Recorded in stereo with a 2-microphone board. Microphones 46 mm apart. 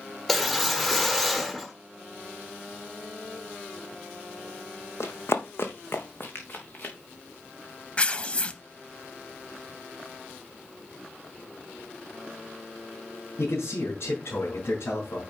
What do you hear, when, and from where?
0.3 s a whoosh: centre (ahead or behind), 1.1 m
5.0 s running footsteps: 70° left (ahead or behind), 1.4 m; by 7.0 s 40° left (ahead or behind), 2.5 m
8.0 s tearing paper: 25° left (ahead or behind), 0.7 m
13.4 s a man speaking: 65° left (ahead or behind), 4 m